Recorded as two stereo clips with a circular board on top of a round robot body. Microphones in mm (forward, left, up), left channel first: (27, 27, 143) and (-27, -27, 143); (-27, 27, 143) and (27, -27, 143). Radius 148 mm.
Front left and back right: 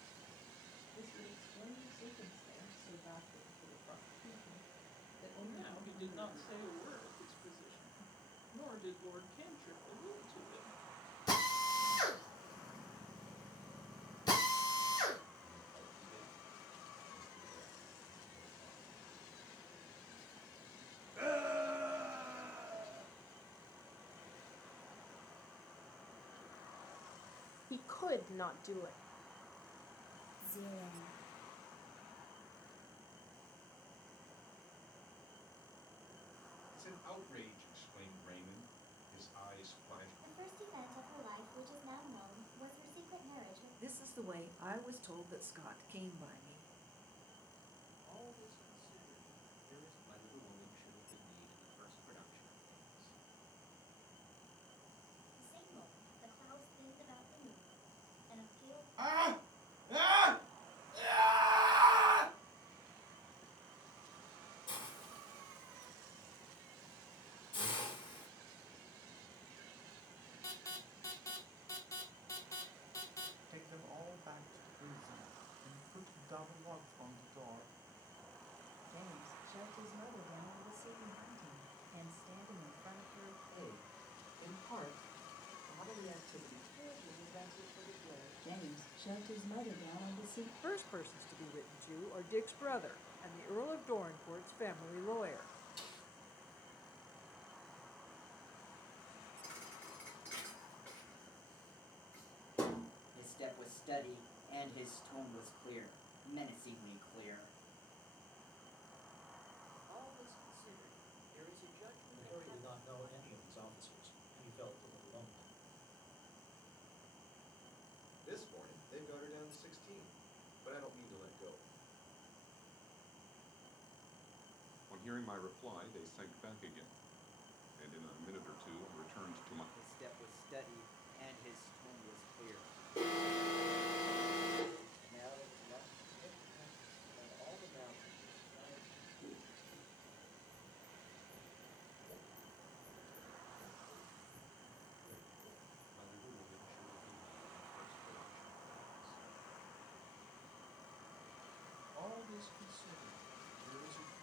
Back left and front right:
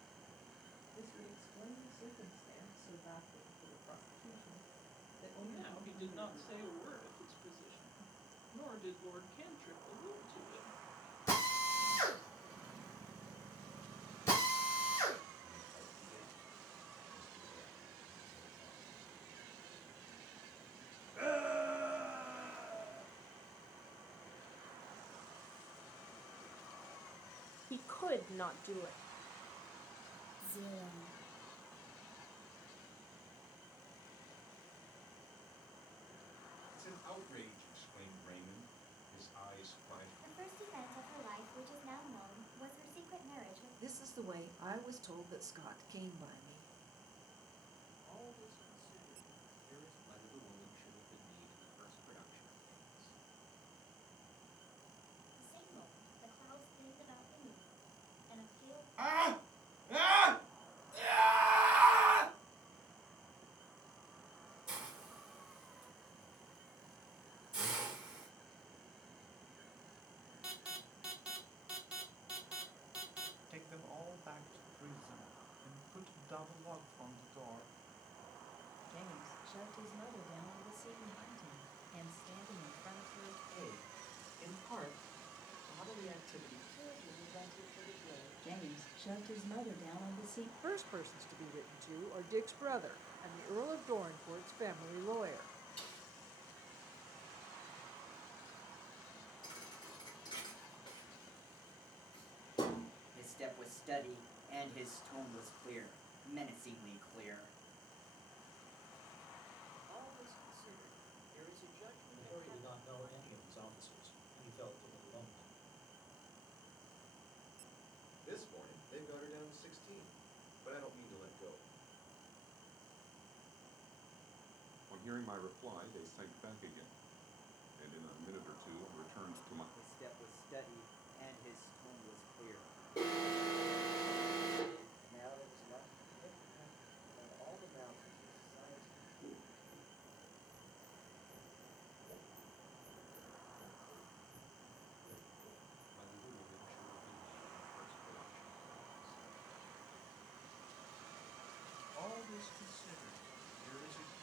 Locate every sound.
0.9 s a woman speaking: 85° left, 1.0 m
5.4 s a woman speaking: 65° left, 2 m
11.3 s a drill: 80° left, 1.8 m
15.4 s a man speaking: 85° left, 2.5 m
21.2 s a shout: 95° right, 1.0 m
27.7 s a woman speaking: 80° left, 0.6 m
30.4 s a woman speaking: 80° left, 0.8 m
36.7 s a man speaking: 85° left, 3 m
40.2 s a woman speaking: 110° right, 1.6 m
43.8 s a woman speaking: 75° right, 1.0 m
48.0 s a man speaking: 75° left, 3 m
50.0 s a man speaking: 85° left, 3.5 m
55.4 s a woman speaking: 90° left, 2.5 m
59.0 s a scream: 110° right, 1.6 m
64.7 s a hiss: 40° left, 1.4 m
70.4 s an alarm: 25° left, 1.6 m
73.5 s a man speaking: 115° right, 1.3 m
78.9 s a woman speaking: 140° right, 1.1 m
83.5 s a man speaking: 45° left, 1.6 m
86.7 s a woman speaking: 70° left, 2.5 m
88.4 s a woman speaking: 55° left, 1.4 m
90.6 s a woman speaking: 10° right, 0.5 m
95.8 s a snare drum: 65° left, 3 m
99.4 s a thud: 115° left, 0.6 m
103.2 s a man speaking: 45° left, 1.4 m
109.9 s a man speaking: 80° right, 1.4 m
112.2 s a man speaking: 95° left, 1.9 m
118.2 s a man speaking: 85° left, 2 m
124.9 s a man speaking: 35° right, 1.1 m
129.8 s a man speaking: 130° left, 0.8 m
133.0 s an alarm: 100° left, 4 m
135.0 s a man speaking: 100° left, 4 m
139.2 s scissors: 65° left, 3.5 m
145.9 s a man speaking: 65° left, 2.5 m
151.9 s a man speaking: 145° right, 0.8 m